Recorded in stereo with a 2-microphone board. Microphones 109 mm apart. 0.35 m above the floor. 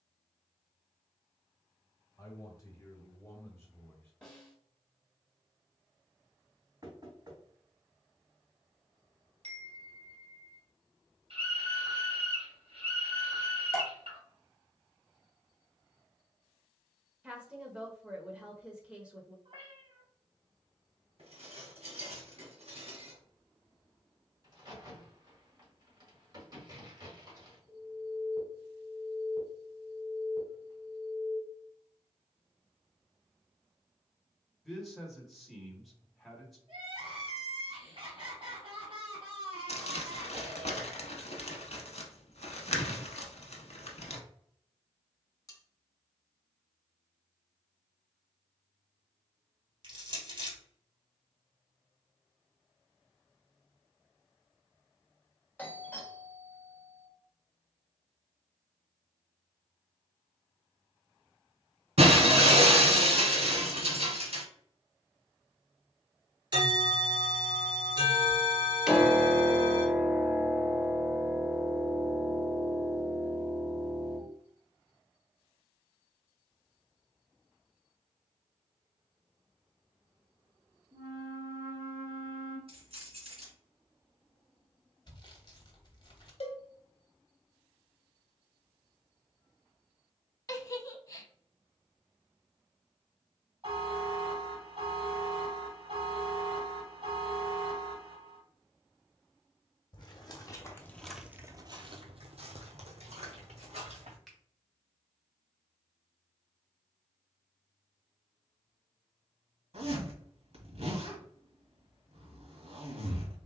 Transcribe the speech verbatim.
I want to hear the woman's voice. Casting a vote for it would help his case with... This, as it seems, had its...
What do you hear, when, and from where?
2.2 s a man speaking: 35° left (ahead or behind), 1.5 m; by 4.1 s 20° left (ahead or behind), 1.7 m
4.2 s a snare drum: 10° left (ahead or behind), 1.2 m
6.8 s knocking: 40° right (ahead or behind), 2 m
9.4 s a chime: 70° right (ahead or behind), 0.8 m
11.3 s a scream: 65° right (ahead or behind), 2.0 m
13.7 s dripping: 25° left (ahead or behind), 1.6 m
17.2 s a woman speaking: 10° right (ahead or behind), 0.9 m
19.4 s a cat meowing: 55° right (ahead or behind), 1.2 m
21.2 s dishes clattering: 75° right (ahead or behind), 2 m
24.4 s a crack: 35° right (ahead or behind), 2 m
27.7 s an alarm: 50° right (ahead or behind), 2 m
34.6 s a man speaking: centre (ahead or behind), 1.2 m
36.7 s crying: 50° right (ahead or behind), 2 m
39.7 s crumpling: 80° left, 0.8 m
45.5 s cutlery clinking: 30° left (ahead or behind), 1.1 m
49.8 s crushing: 45° right (ahead or behind), 2 m
55.6 s a doorbell: 15° left (ahead or behind), 1.4 m
62.0 s breaking glass: 80° right, 1.2 m
66.5 s a bell: 40° right (ahead or behind), 1.3 m
68.9 s a piano: 5° right (ahead or behind), 0.7 m
80.9 s a flute: 35° right (ahead or behind), 1.9 m
82.7 s keys jangling: 65° right (ahead or behind), 2.0 m
85.1 s sawing: 45° left (ahead or behind), 1.0 m
86.4 s a cowbell: 65° left (ahead or behind), 0.9 m
90.5 s a giggle: 30° left (ahead or behind), 0.5 m
93.6 s a buzzer: 55° right (ahead or behind), 1.7 m
99.9 s footsteps: 45° left (ahead or behind), 1.1 m; by 104.2 s 80° right, 2 m
104.3 s a finger snap: centre (ahead or behind), 1.2 m
109.7 s a zipper: 65° right (ahead or behind), 1.7 m